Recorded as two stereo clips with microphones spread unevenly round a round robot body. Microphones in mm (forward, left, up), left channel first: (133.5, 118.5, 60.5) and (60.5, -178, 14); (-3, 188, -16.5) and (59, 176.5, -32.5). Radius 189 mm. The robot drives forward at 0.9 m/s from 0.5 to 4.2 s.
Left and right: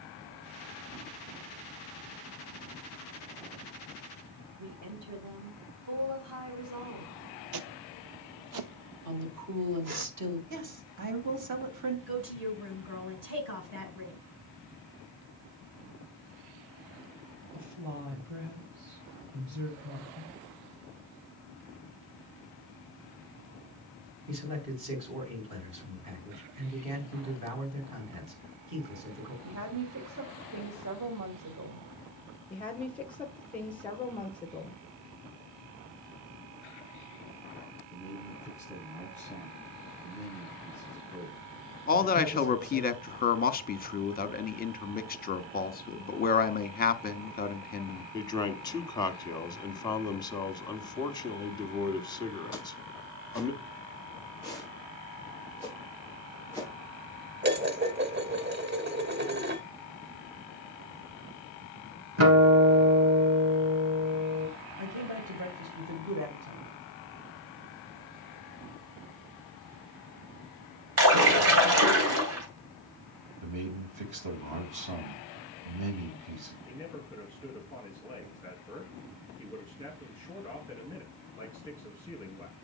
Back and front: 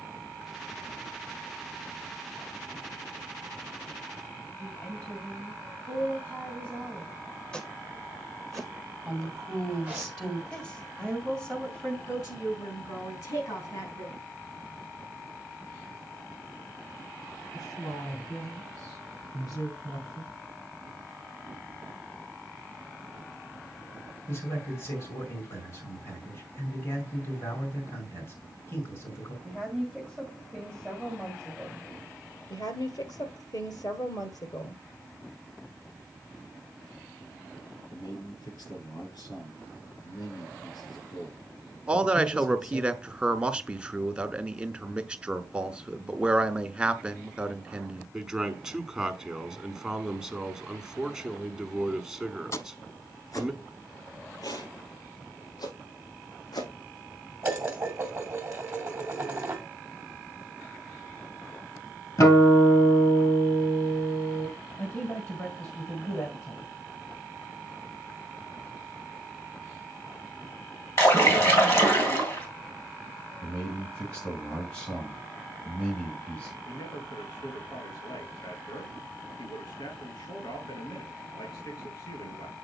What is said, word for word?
On the cool, still. Yes, I will sell it for. Go to your room, girl. Take off that ring. A fly appearance. Observe nothing. He selected six or eight letters from the package and began to devour their contents, heedless of the cookie. He had me fix up the things several months ago. He had me fix up the things several months ago. He made me fix them right some many pieces of gold. All that I shall repeat after her must be true without any intermixture of falsehood, but where I may happen without intending. They drank two cocktails and found themselves unfortunately devoid of cigarettes. Am a large sum, many pieces. He never could have stood upon his legs at work. He would have snapped them short off in a minute, like sticks of sealing wax.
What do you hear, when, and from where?
4.6 s a woman speaking: 120° right, 2 m
7.5 s footsteps: 120° right, 0.7 m; by 10.1 s 65° right, 1.7 m
9.1 s a woman speaking: 90° right, 2.0 m
10.5 s a woman speaking: 100° right, 2.5 m
12.1 s a woman speaking: 155° right, 3.5 m
17.5 s a woman speaking: 155° right, 6.5 m
24.3 s a man speaking: 135° right, 4.5 m
29.4 s a woman speaking: 100° right, 2 m
32.5 s a woman speaking: 165° left, 1.8 m
37.9 s a man speaking: straight behind, 5.5 m
41.9 s a man speaking: 20° left, 0.9 m
48.1 s a man speaking: 5° right, 1.2 m
52.5 s footsteps: 165° left, 0.8 m; by 56.7 s 170° left, 3.5 m
57.4 s dishes clattering: 55° right, 1.5 m
62.2 s a guitar: 160° right, 1.8 m
64.8 s a man speaking: 130° right, 1.8 m
71.0 s a splash: 135° right, 2.5 m
73.4 s a man speaking: 110° right, 2 m
76.7 s a man speaking: 175° left, 6 m